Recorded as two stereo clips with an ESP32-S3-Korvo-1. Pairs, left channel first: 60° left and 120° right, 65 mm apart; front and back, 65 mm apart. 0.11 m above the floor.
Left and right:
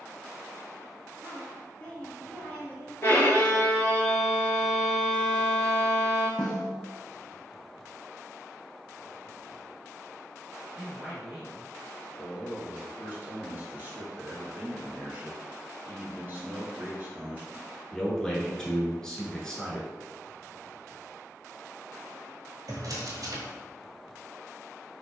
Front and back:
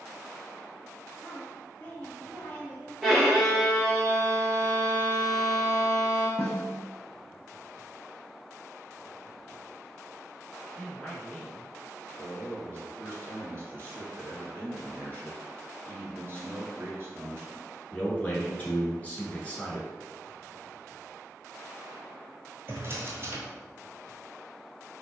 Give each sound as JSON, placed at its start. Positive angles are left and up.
{"t": 1.1, "sound": "a woman speaking", "azimuth_deg": 30, "distance_m": 1.4}
{"t": 3.0, "sound": "a violin", "azimuth_deg": 100, "distance_m": 1.4}
{"t": 6.4, "sound": "a snare drum", "azimuth_deg": 130, "distance_m": 1.3}
{"t": 10.8, "sound": "a man speaking", "azimuth_deg": -65, "distance_m": 1.6}
{"t": 12.2, "sound": "a man speaking", "azimuth_deg": -155, "distance_m": 1.5}
{"t": 17.9, "sound": "a man speaking", "azimuth_deg": -5, "distance_m": 1.1}
{"t": 22.7, "sound": "a drawer", "azimuth_deg": -135, "distance_m": 1.1}